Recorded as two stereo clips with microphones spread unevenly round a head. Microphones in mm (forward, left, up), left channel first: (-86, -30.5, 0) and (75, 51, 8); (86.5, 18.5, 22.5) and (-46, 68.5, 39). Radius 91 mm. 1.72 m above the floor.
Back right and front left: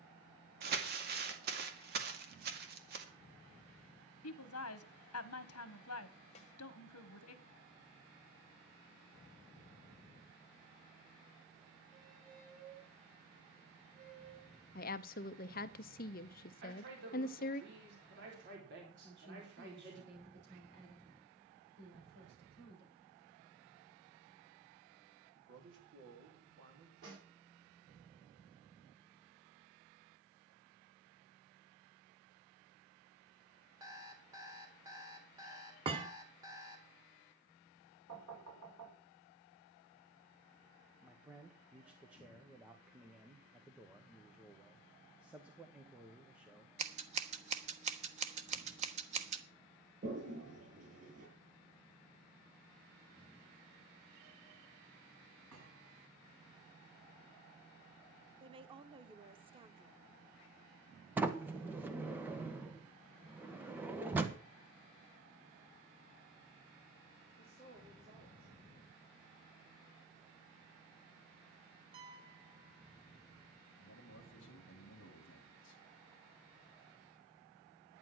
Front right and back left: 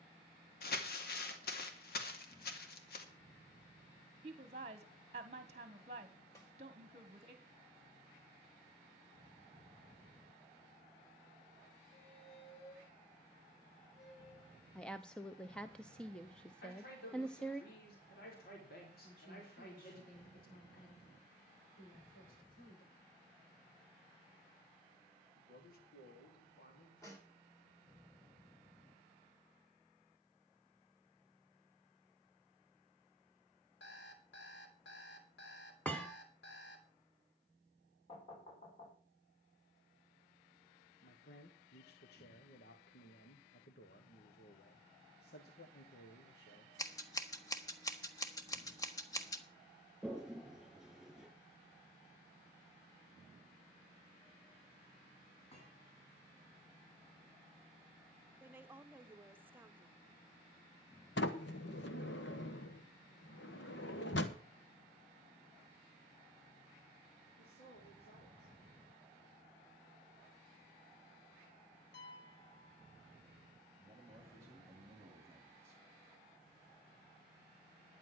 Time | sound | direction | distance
0.6 | crumpling | 10° right | 2 m
4.2 | a woman speaking | 145° right | 1.4 m
6.3 | a snare drum | 95° right | 1.6 m
11.9 | a squeak | 25° right | 4 m
14.8 | a woman speaking | 110° right | 0.7 m
16.6 | a man speaking | 10° right | 4 m
19.0 | a woman speaking | 10° right | 7.5 m
25.4 | a man speaking | 5° right | 4 m
27.0 | a snare drum | 50° left | 9 m
33.8 | an alarm clock | 45° right | 2.5 m
35.9 | a thud | 65° left | 1.7 m
38.1 | knocking | 30° left | 6 m
41.0 | a man speaking | 55° right | 1.1 m
46.8 | scissors | 40° left | 1.3 m
50.0 | a toilet flushing | 70° left | 6 m
55.5 | a thud | 25° left | 7 m
58.4 | a woman speaking | 85° left | 1.1 m
61.2 | a sliding door | 55° right | 1.1 m
67.4 | a woman speaking | 15° right | 4.5 m
71.9 | a piano | 25° right | 1.9 m
73.8 | a man speaking | 130° right | 2.0 m